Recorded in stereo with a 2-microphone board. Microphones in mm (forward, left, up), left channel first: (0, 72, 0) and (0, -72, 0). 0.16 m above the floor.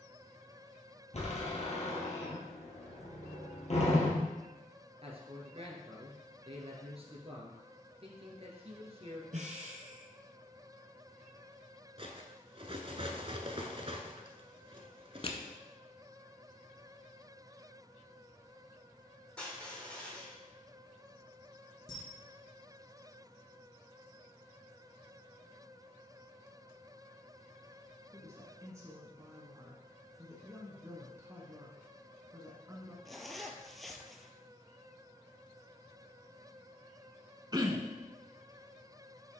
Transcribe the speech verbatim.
As for grandfather, they let him sleep on, thinking that he would hear Who's that insolent Bylar, and that young villain Todlar, or that unlucky...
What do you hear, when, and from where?
1.1 s a door slam: 50° left (ahead or behind), 2.5 m
5.0 s a man speaking: 45° right (ahead or behind), 2 m
9.3 s breathing: 55° right (ahead or behind), 1.3 m
12.0 s cutlery clinking: 40° right (ahead or behind), 1.0 m
15.2 s crushing: 40° left (ahead or behind), 0.8 m
19.4 s crushing: 5° left (ahead or behind), 3.5 m
21.9 s a camera shutter: 25° left (ahead or behind), 3 m
28.1 s a woman speaking: 20° right (ahead or behind), 1.1 m
33.0 s a zipper: centre (ahead or behind), 0.8 m
37.5 s throat clearing: 30° right (ahead or behind), 0.8 m